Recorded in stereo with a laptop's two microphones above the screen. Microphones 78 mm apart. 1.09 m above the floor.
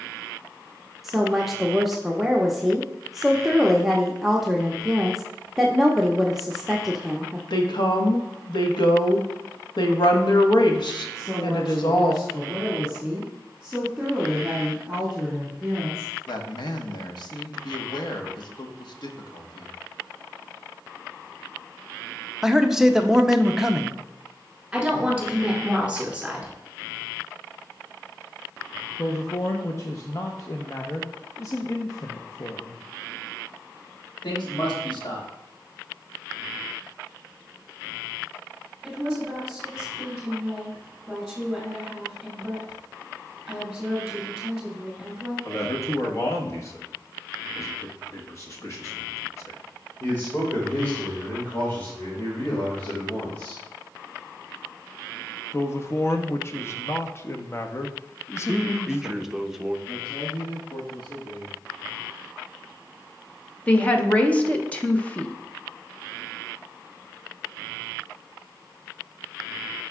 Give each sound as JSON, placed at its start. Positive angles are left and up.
{"t": 1.0, "sound": "a woman speaking", "side_deg": -5, "distance_m": 0.9}
{"t": 7.5, "sound": "a woman speaking", "side_deg": 70, "distance_m": 1.3}
{"t": 11.2, "sound": "a woman speaking", "side_deg": -10, "distance_m": 1.9}
{"t": 16.3, "sound": "a man speaking", "side_deg": 65, "distance_m": 1.1}
{"t": 22.4, "sound": "a man speaking", "side_deg": -5, "distance_m": 0.5}
{"t": 24.7, "sound": "a woman speaking", "side_deg": -15, "distance_m": 1.9}
{"t": 29.0, "sound": "a man speaking", "side_deg": 40, "distance_m": 0.6}
{"t": 34.2, "sound": "a man speaking", "side_deg": 75, "distance_m": 2.0}
{"t": 38.8, "sound": "a woman speaking", "side_deg": 0, "distance_m": 3.0}
{"t": 45.5, "sound": "a man speaking", "side_deg": 40, "distance_m": 1.2}
{"t": 50.0, "sound": "a man speaking", "side_deg": 30, "distance_m": 1.6}
{"t": 55.5, "sound": "a man speaking", "side_deg": 35, "distance_m": 0.9}
{"t": 58.4, "sound": "a man speaking", "side_deg": -5, "distance_m": 0.9}
{"t": 59.9, "sound": "a man speaking", "side_deg": 75, "distance_m": 1.5}
{"t": 63.7, "sound": "a woman speaking", "side_deg": 20, "distance_m": 0.7}